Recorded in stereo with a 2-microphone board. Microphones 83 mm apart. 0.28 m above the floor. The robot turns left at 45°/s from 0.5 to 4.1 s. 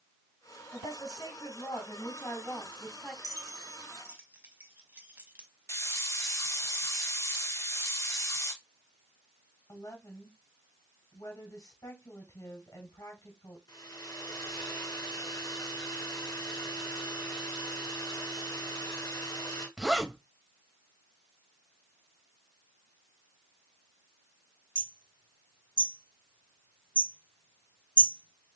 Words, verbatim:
But that the sacred love in which I walk was touched. eleven. Whether the speculative and practical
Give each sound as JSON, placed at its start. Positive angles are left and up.
{"t": 0.7, "sound": "a woman speaking", "azimuth_deg": 115, "distance_m": 2.0}
{"t": 3.2, "sound": "keys jangling", "side_deg": -55, "distance_m": 1.1}
{"t": 5.7, "sound": "a hiss", "side_deg": 35, "distance_m": 1.0}
{"t": 9.7, "sound": "a woman speaking", "side_deg": 45, "distance_m": 2.5}
{"t": 13.7, "sound": "a hair dryer", "side_deg": 55, "distance_m": 1.7}
{"t": 19.8, "sound": "a zipper", "side_deg": -5, "distance_m": 1.1}
{"t": 24.8, "sound": "hammering", "side_deg": 70, "distance_m": 1.7}